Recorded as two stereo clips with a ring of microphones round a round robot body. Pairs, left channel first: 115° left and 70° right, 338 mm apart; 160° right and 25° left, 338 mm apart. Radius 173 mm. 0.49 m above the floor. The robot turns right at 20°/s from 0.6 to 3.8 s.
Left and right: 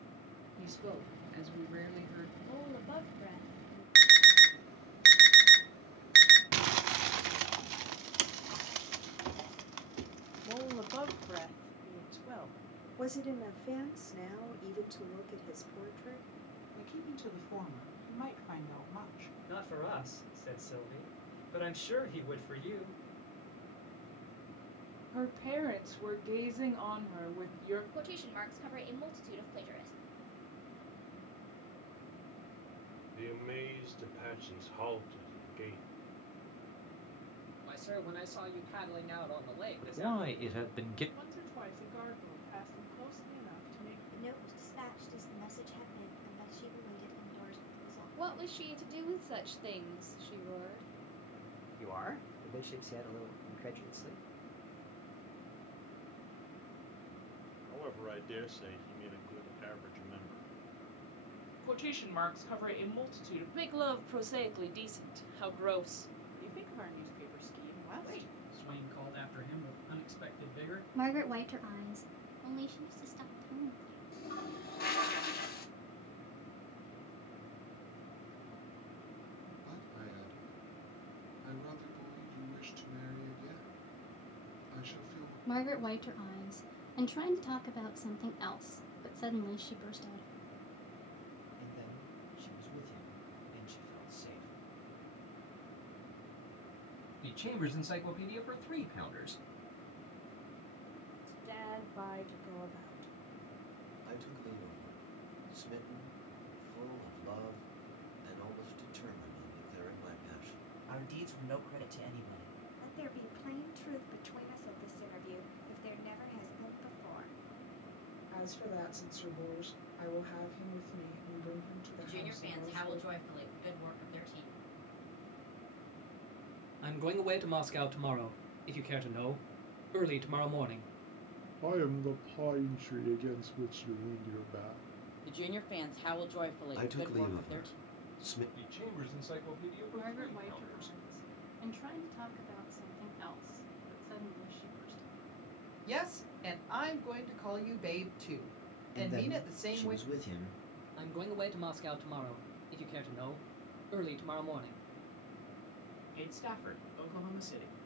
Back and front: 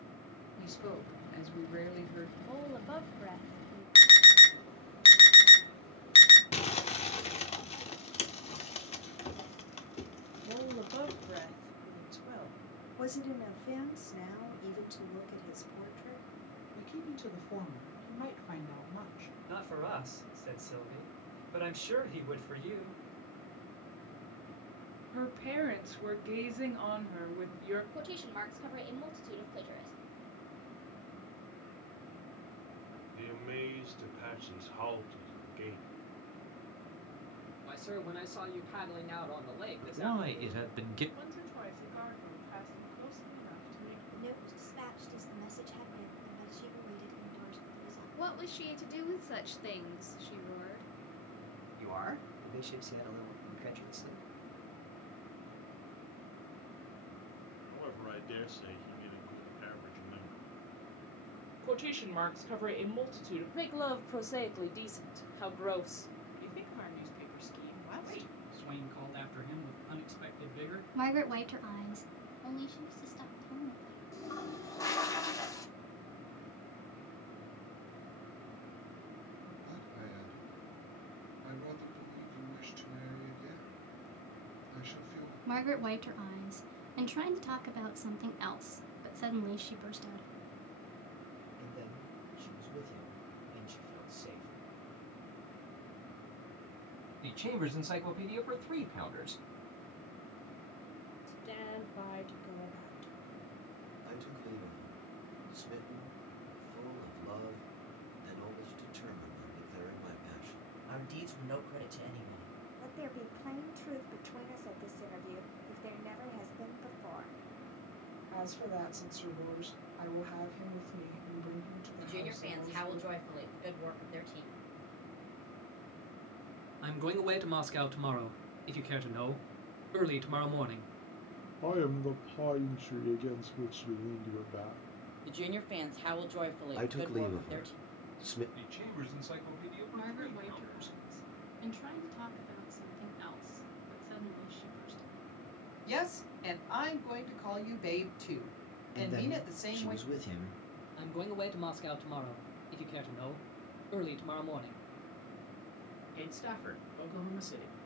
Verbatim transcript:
He spoke, as we rarely heard all above breath. Mole above breath would swell. Was it an offense now even to look at his portrait? By keeping to the former, you might find out much. Not for us, said Sylvie, but I'm sure he would for you. Her parents were gazing on her with your quotation marks cover a multitude of plagiarists. The amazed Apaches halted at the gate. Why, sir, when I saw you paddling out on the lake this Why afternoon, it had been given. Once or twice a guard boat passed him closely enough to make the note was dispatched as the message had been, and Bathsheba waited indoors with the result. What was she to do with such things? She roared. You are? The bishop said a little incredulously. However, I dare say he made a good average member. Quotation marks cover a multitude of make love prosaically decent. How gross. What do you think of our newspaper scheme? Great, Swain called after him with unexpected vigor. Margaret wiped her eyes. Only she needs to stop telling things. Not bad. I rather believe you wish to marry again. I shall feel... Margaret wiped her eyes and tried to talk about something else, but suddenly she burst out. And then she was with him, and she felt safe. The Chambers Encyclopedia for three pounders. Stand by to go about. I took leave of her, smitten, full of love, and almost determined on declaring my passion. Our deeds were no credit to any man. Let there be plain truth between us at this interview, if there never has been before. As for that, said Sir Bors, I will have him with me and bring him to the, the house. Junior fans howl joyfully at the good work of their team. I'm going away to Moscow tomorrow, if you care to know. Early tomorrow morning. I am the pine tree against which you leaned your back. The junior fans howl joyfully at the good work of their team. Smith. The Chambers Encyclopedia for Margaret wiped her eyes and tried to talk about something else, but suddenly she burst out. Yes, and I'm going to call you Babe too. And, and then mean it the same she way. Was with him. I'm going away to Moscow tomorrow, if you care to know. Early tomorrow morning. Aid Stafford, Oklahoma City.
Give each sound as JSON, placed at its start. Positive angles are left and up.
{"t": 0.6, "sound": "a woman speaking", "azimuth_deg": -135, "distance_m": 1.2}
{"t": 2.5, "sound": "a woman speaking", "azimuth_deg": 110, "distance_m": 0.8}
{"t": 4.0, "sound": "an alarm", "azimuth_deg": -95, "distance_m": 0.7}
{"t": 6.5, "sound": "crumpling", "azimuth_deg": -85, "distance_m": 0.5}
{"t": 10.4, "sound": "a woman speaking", "azimuth_deg": 10, "distance_m": 0.9}
{"t": 13.0, "sound": "a woman speaking", "azimuth_deg": -160, "distance_m": 1.2}
{"t": 16.8, "sound": "a woman speaking", "azimuth_deg": 145, "distance_m": 1.7}
{"t": 19.5, "sound": "a man speaking", "azimuth_deg": 60, "distance_m": 2.5}
{"t": 25.1, "sound": "a woman speaking", "azimuth_deg": 0, "distance_m": 1.3}
{"t": 27.9, "sound": "a woman speaking", "azimuth_deg": -35, "distance_m": 1.2}
{"t": 33.1, "sound": "a man speaking", "azimuth_deg": -5, "distance_m": 2.0}
{"t": 37.6, "sound": "a man speaking", "azimuth_deg": -65, "distance_m": 1.5}
{"t": 39.8, "sound": "a man speaking", "azimuth_deg": 25, "distance_m": 1.0}
{"t": 41.1, "sound": "a woman speaking", "azimuth_deg": -10, "distance_m": 1.7}
{"t": 44.1, "sound": "a woman speaking", "azimuth_deg": 60, "distance_m": 1.8}
{"t": 48.2, "sound": "a woman speaking", "azimuth_deg": -130, "distance_m": 0.8}
{"t": 51.8, "sound": "a man speaking", "azimuth_deg": 30, "distance_m": 1.1}
{"t": 57.7, "sound": "a man speaking", "azimuth_deg": -155, "distance_m": 1.0}
{"t": 61.6, "sound": "a woman speaking", "azimuth_deg": 90, "distance_m": 1.6}
{"t": 63.5, "sound": "a woman speaking", "azimuth_deg": -80, "distance_m": 0.9}
{"t": 66.3, "sound": "a woman speaking", "azimuth_deg": -150, "distance_m": 1.2}
{"t": 68.0, "sound": "a man speaking", "azimuth_deg": 65, "distance_m": 3.0}
{"t": 71.0, "sound": "a woman speaking", "azimuth_deg": 10, "distance_m": 1.1}
{"t": 72.4, "sound": "a woman speaking", "azimuth_deg": -85, "distance_m": 0.9}
{"t": 74.1, "sound": "a toilet flushing", "azimuth_deg": 130, "distance_m": 0.7}
{"t": 79.6, "sound": "a man speaking", "azimuth_deg": -35, "distance_m": 2.5}
{"t": 85.5, "sound": "a woman speaking", "azimuth_deg": 35, "distance_m": 1.0}
{"t": 91.6, "sound": "a man speaking", "azimuth_deg": 85, "distance_m": 1.7}
{"t": 97.2, "sound": "a man speaking", "azimuth_deg": 60, "distance_m": 2.5}
{"t": 101.3, "sound": "a woman speaking", "azimuth_deg": -135, "distance_m": 1.0}
{"t": 104.0, "sound": "a man speaking", "azimuth_deg": -25, "distance_m": 1.8}
{"t": 110.9, "sound": "a man speaking", "azimuth_deg": -25, "distance_m": 2.5}
{"t": 112.8, "sound": "a woman speaking", "azimuth_deg": 100, "distance_m": 1.0}
{"t": 118.3, "sound": "a woman speaking", "azimuth_deg": 60, "distance_m": 2.5}
{"t": 122.0, "sound": "a woman speaking", "azimuth_deg": 80, "distance_m": 2.5}
{"t": 126.8, "sound": "a man speaking", "azimuth_deg": -10, "distance_m": 1.0}
{"t": 131.6, "sound": "a man speaking", "azimuth_deg": -105, "distance_m": 0.7}
{"t": 135.2, "sound": "a woman speaking", "azimuth_deg": 65, "distance_m": 0.7}
{"t": 136.8, "sound": "a man speaking", "azimuth_deg": 115, "distance_m": 1.0}
{"t": 138.6, "sound": "a man speaking", "azimuth_deg": 35, "distance_m": 2.0}
{"t": 139.9, "sound": "a woman speaking", "azimuth_deg": 15, "distance_m": 1.5}
{"t": 145.9, "sound": "a woman speaking", "azimuth_deg": -155, "distance_m": 1.5}
{"t": 148.9, "sound": "a man speaking", "azimuth_deg": 160, "distance_m": 1.0}
{"t": 151.0, "sound": "a man speaking", "azimuth_deg": -115, "distance_m": 0.7}
{"t": 156.2, "sound": "a woman speaking", "azimuth_deg": 145, "distance_m": 1.8}